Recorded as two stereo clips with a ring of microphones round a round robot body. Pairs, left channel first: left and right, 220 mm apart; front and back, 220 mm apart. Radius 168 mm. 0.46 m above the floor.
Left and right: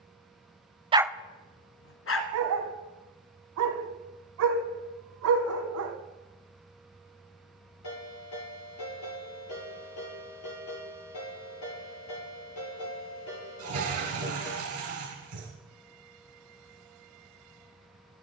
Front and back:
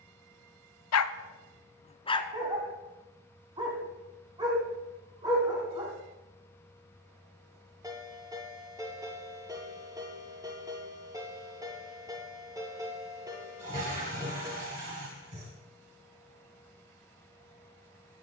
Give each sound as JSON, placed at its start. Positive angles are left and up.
{"t": 0.9, "sound": "a dog barking", "azimuth_deg": -20, "distance_m": 0.6}
{"t": 2.3, "sound": "a dog barking", "azimuth_deg": -105, "distance_m": 1.7}
{"t": 7.8, "sound": "a ringtone", "azimuth_deg": 105, "distance_m": 9.5}
{"t": 13.6, "sound": "a toilet flushing", "azimuth_deg": -115, "distance_m": 6.5}